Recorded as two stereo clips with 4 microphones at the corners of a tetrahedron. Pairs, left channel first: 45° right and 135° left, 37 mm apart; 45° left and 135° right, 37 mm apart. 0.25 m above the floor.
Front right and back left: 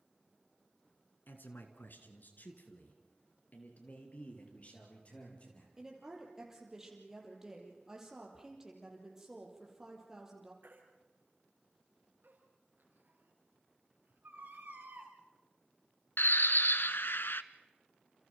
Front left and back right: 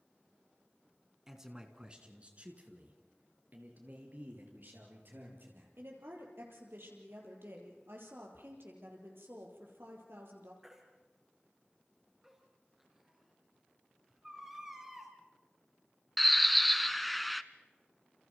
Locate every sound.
1.3 s a man speaking: 50° right, 3 m; by 5.7 s 105° right, 7 m
5.8 s a woman speaking: 150° right, 5.5 m
10.6 s a baby crying: 150° left, 4 m
16.2 s a bird: 40° right, 0.8 m